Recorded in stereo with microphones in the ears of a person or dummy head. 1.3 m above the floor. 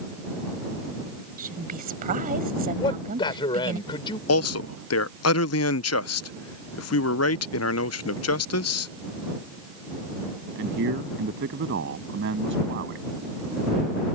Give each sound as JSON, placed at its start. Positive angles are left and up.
{"t": 1.4, "sound": "a woman speaking", "side_deg": -45}
{"t": 2.8, "sound": "a man speaking", "side_deg": 25}
{"t": 4.3, "sound": "a man speaking", "side_deg": 70}
{"t": 10.6, "sound": "a man speaking", "side_deg": -65}